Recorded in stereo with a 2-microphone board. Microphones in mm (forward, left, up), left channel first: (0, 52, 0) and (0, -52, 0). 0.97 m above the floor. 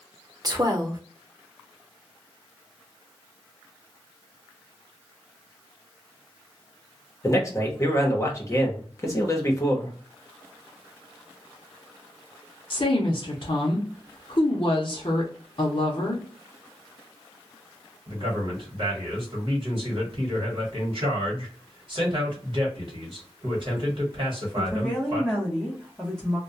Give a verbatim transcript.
twelve, the next night, we were on the watch again, concealed as before. Say, Mister Tom, who was her a lover? The government, that is, the regency that Peter had left in charge, sent out deputies who attempted to pacify them. The prevailing melody of its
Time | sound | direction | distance
0.4 | a woman speaking | 35° right (ahead or behind) | 0.8 m
7.2 | a man speaking | 30° left (ahead or behind) | 0.9 m
12.7 | a woman speaking | 55° left (ahead or behind) | 0.7 m
18.1 | a man speaking | 50° right (ahead or behind) | 1.3 m
24.6 | a woman speaking | 5° left (ahead or behind) | 1.0 m